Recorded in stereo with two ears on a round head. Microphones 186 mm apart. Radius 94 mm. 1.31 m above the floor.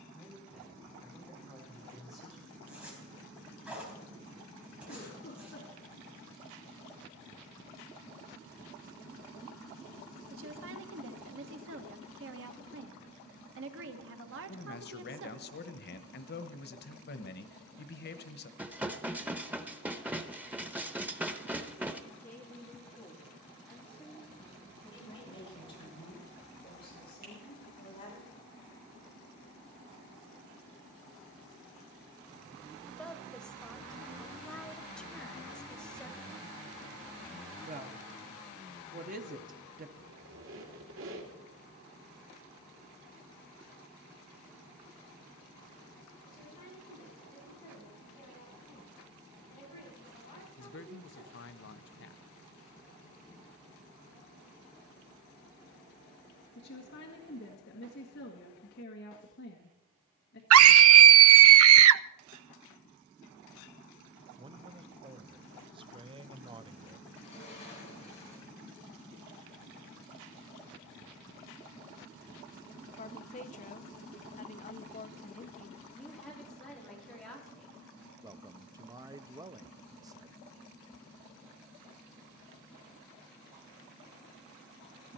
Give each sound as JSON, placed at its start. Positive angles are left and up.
{"t": 0.1, "sound": "a man speaking", "side_deg": 0, "distance_m": 5.0}
{"t": 2.7, "sound": "a zipper", "side_deg": -5, "distance_m": 3.5}
{"t": 4.9, "sound": "a giggle", "side_deg": 50, "distance_m": 4.5}
{"t": 10.3, "sound": "a woman speaking", "side_deg": -70, "distance_m": 1.5}
{"t": 14.5, "sound": "a man speaking", "side_deg": 55, "distance_m": 1.0}
{"t": 18.6, "sound": "dishes clattering", "side_deg": -10, "distance_m": 0.9}
{"t": 22.1, "sound": "a woman speaking", "side_deg": 10, "distance_m": 3.0}
{"t": 24.9, "sound": "a woman speaking", "side_deg": 25, "distance_m": 6.0}
{"t": 27.2, "sound": "a finger snap", "side_deg": -45, "distance_m": 5.5}
{"t": 32.9, "sound": "a woman speaking", "side_deg": 5, "distance_m": 0.9}
{"t": 37.7, "sound": "a woman speaking", "side_deg": -40, "distance_m": 1.0}
{"t": 40.0, "sound": "a squeak", "side_deg": -75, "distance_m": 2.5}
{"t": 46.2, "sound": "a woman speaking", "side_deg": 20, "distance_m": 8.5}
{"t": 50.6, "sound": "a man speaking", "side_deg": 60, "distance_m": 0.8}
{"t": 56.5, "sound": "a woman speaking", "side_deg": 55, "distance_m": 1.8}
{"t": 60.5, "sound": "a scream", "side_deg": -70, "distance_m": 0.5}
{"t": 64.4, "sound": "a man speaking", "side_deg": -25, "distance_m": 0.7}
{"t": 67.1, "sound": "a sliding door", "side_deg": 30, "distance_m": 4.5}
{"t": 73.0, "sound": "a woman speaking", "side_deg": 35, "distance_m": 0.5}
{"t": 75.9, "sound": "a woman speaking", "side_deg": 5, "distance_m": 3.5}
{"t": 78.2, "sound": "a man speaking", "side_deg": -20, "distance_m": 0.6}